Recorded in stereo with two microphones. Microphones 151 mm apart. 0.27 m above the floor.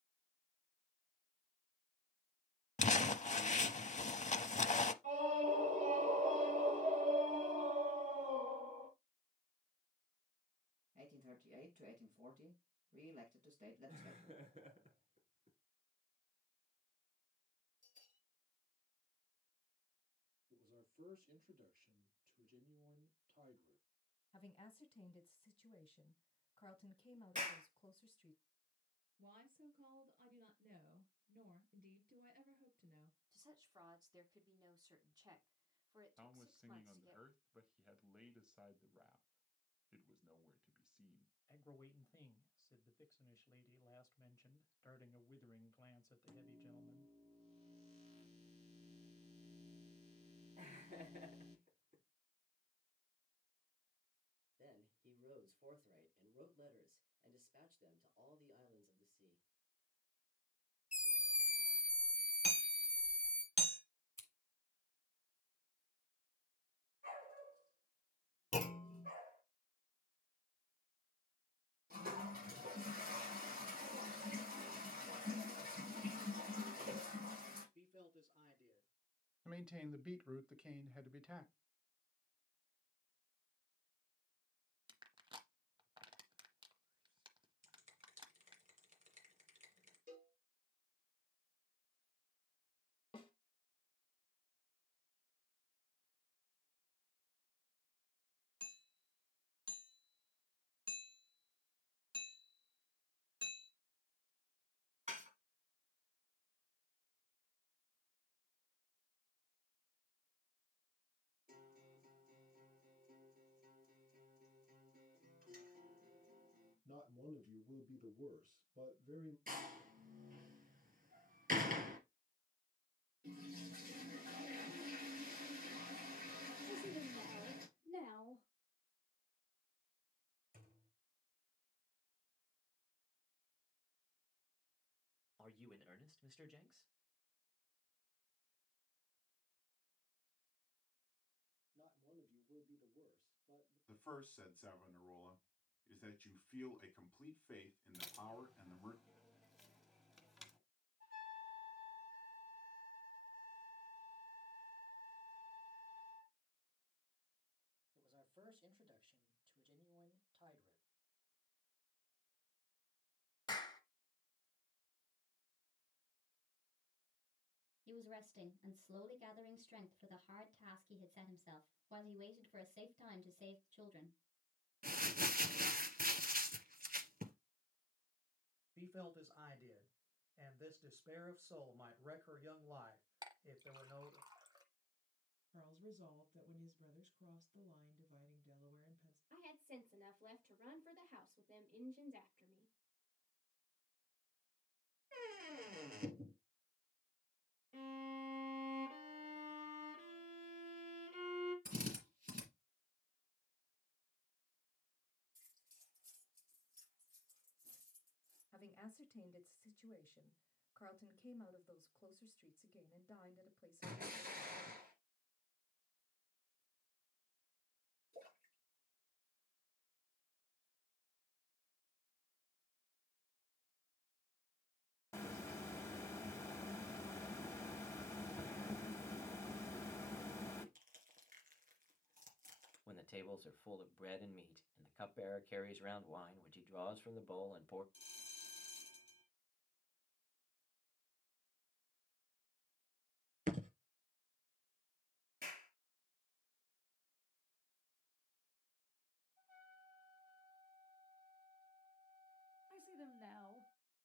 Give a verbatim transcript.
eighteen thirty-eight to eighteen forty, re-elected to state legislature. It was our first introduction to a genuine tide route. Having ascertained its situation, Carleton came out of those closer streets. Why so called, I do not know, nor, indeed, do I ever hope to know. To such frauds there could be no certain check, for it took Tom was six singing months on to the get... earth, but he had laid aside the raft. It was nowhere to be seen. Aggravating thing, said the vixenish lady last mentioned, darting a withering glance at the heavy gentleman. Then he rose forthright and wrote letters and dispatched them to all the islands of the sea. He felt as I did. To maintain the beat route, the cane had to be tacked. Not one of you will be the worse, but very... Isn't it now? Now. Are you in earnest, Mister Jenks? Not one of you will be the worse, but... The first, said Savonarola, is that you feel a complete faith in the power and the mercy. It was our first introduction to a genuine tide route. He was resting and slowly gathering strength for the hard task he had set himself, while he waited for a safe time to save the children. He felt as I did, and this despair of soul might wreck her young life if there were no... Charles resolved that when his brothers crossed the line dividing Delaware and Pennsylvania... I had sense enough left to run for the house with them Injuns after me. Having ascertained its situation, Carleton came out of those closer streets again and dined at a place of... When the tables are full of bread and meat, and the cupbearer carries round wine, which he draws from the bowl and pours... I see them now.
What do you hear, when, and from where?
2.8 s crumpling: 50° left (ahead or behind), 0.6 m
5.0 s a scream: 60° right (ahead or behind), 4 m
10.9 s a man speaking: 60° right (ahead or behind), 3 m
13.9 s laughter: 50° right (ahead or behind), 3.5 m
17.8 s a bell: 55° right (ahead or behind), 3 m
20.5 s a man speaking: 75° right (ahead or behind), 4.5 m
24.3 s a woman speaking: 40° left (ahead or behind), 1.5 m
27.4 s a clap: 60° right (ahead or behind), 3.5 m
29.2 s a woman speaking: 75° right (ahead or behind), 4.5 m
33.3 s a woman speaking: 30° right (ahead or behind), 1.5 m
36.2 s a man speaking: 5° right (ahead or behind), 1.1 m
41.5 s a man speaking: 20° left (ahead or behind), 1.1 m
46.3 s a microwave: 50° right (ahead or behind), 2.5 m
50.6 s laughter: 60° right (ahead or behind), 3 m
54.6 s a man speaking: 75° right (ahead or behind), 6 m
60.9 s a scream: 5° right (ahead or behind), 1.4 m
62.4 s hammering: 50° right (ahead or behind), 2.5 m
64.2 s scissors: 20° left (ahead or behind), 1.7 m
67.0 s a dog barking: 75° right (ahead or behind), 5 m
68.5 s a clunk: 50° left (ahead or behind), 0.9 m
71.9 s a toilet flushing: 85° right, 5.5 m
77.8 s a man speaking: 65° right (ahead or behind), 3 m
79.5 s a man speaking: 5° right (ahead or behind), 1.0 m
84.9 s crushing: 35° right (ahead or behind), 0.8 m
87.6 s a finger snap: 55° right (ahead or behind), 2 m
90.1 s a cowbell: 70° right (ahead or behind), 4 m
93.1 s a snare drum: 35° left (ahead or behind), 1.2 m
98.6 s hammering: 40° right (ahead or behind), 2.5 m
105.1 s dishes clattering: 60° right (ahead or behind), 1.7 m
111.5 s a guitar: 80° right, 3.5 m
116.8 s a man speaking: 65° right (ahead or behind), 3.5 m
119.5 s a door slam: 70° right (ahead or behind), 3.5 m
123.2 s a toilet flushing: 85° right, 4.5 m
126.7 s a woman speaking: 70° right (ahead or behind), 6 m
130.5 s a thud: 70° right (ahead or behind), 2.5 m
135.4 s a man speaking: 5° right (ahead or behind), 1.3 m
141.7 s a man speaking: 65° right (ahead or behind), 4 m
143.9 s a man speaking: 10° left (ahead or behind), 1.8 m
147.9 s dishes clattering: centre (ahead or behind), 1.5 m
151.0 s a trumpet: 75° right (ahead or behind), 6 m
157.9 s a man speaking: 35° right (ahead or behind), 1.8 m
163.5 s a clap: 30° left (ahead or behind), 1.1 m
167.9 s a woman speaking: 55° right (ahead or behind), 3.5 m
174.8 s crumpling: 75° right (ahead or behind), 0.8 m
178.8 s a man speaking: 20° right (ahead or behind), 1.4 m
183.2 s a clink: 30° right (ahead or behind), 0.9 m
185.5 s a woman speaking: 55° right (ahead or behind), 4 m
189.3 s a woman speaking: 70° right (ahead or behind), 5.5 m
195.1 s a squeak: 75° right (ahead or behind), 1.2 m
197.7 s a violin: 50° right (ahead or behind), 1.9 m
201.7 s a drill: 70° right (ahead or behind), 2.5 m
205.3 s keys jangling: 70° right (ahead or behind), 5.5 m
208.5 s a woman speaking: 15° left (ahead or behind), 1.0 m
213.8 s an explosion: 80° right, 1.4 m
218.1 s a splash: 80° right, 5 m
225.1 s a hiss: 20° left (ahead or behind), 1.2 m
230.8 s crushing: 65° right (ahead or behind), 1.7 m
232.9 s a man speaking: 10° left (ahead or behind), 1.1 m
237.9 s a bell: 35° left (ahead or behind), 1.8 m
243.5 s a thud: 55° right (ahead or behind), 0.5 m
245.4 s a clap: 75° right (ahead or behind), 3.5 m
249.4 s a trumpet: 80° right, 6.5 m
252.7 s a woman speaking: 10° right (ahead or behind), 1.2 m